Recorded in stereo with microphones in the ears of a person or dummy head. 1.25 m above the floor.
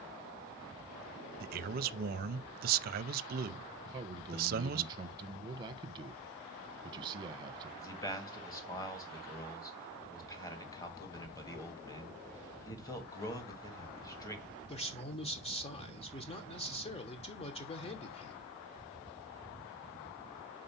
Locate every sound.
1.4 s a man speaking: 50° right (ahead or behind), 0.5 m
3.9 s a man speaking: 25° right (ahead or behind), 0.7 m
7.8 s a man speaking: 20° left (ahead or behind), 1.4 m
14.7 s a man speaking: 25° left (ahead or behind), 1.1 m